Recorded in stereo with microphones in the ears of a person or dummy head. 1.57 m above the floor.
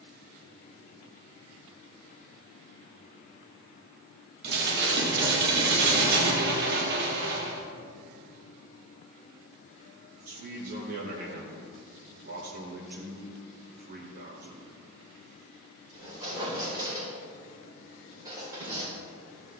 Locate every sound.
4.4 s dishes clattering: 60° right (ahead or behind), 1.9 m
10.3 s a man speaking: 50° right (ahead or behind), 2 m
15.9 s a squeak: 20° right (ahead or behind), 3 m